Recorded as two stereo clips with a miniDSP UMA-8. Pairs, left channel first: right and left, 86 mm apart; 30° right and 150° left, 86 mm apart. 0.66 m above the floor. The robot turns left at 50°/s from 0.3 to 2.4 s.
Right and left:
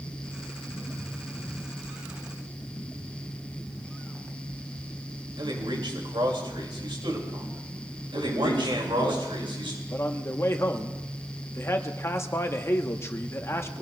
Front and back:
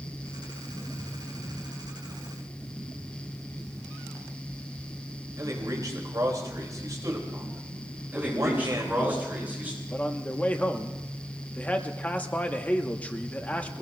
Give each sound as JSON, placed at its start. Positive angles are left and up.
{"t": 5.4, "sound": "a man speaking", "azimuth_deg": 105, "distance_m": 2.5}
{"t": 8.1, "sound": "a man speaking", "azimuth_deg": 80, "distance_m": 6.0}
{"t": 9.8, "sound": "a man speaking", "azimuth_deg": -85, "distance_m": 0.9}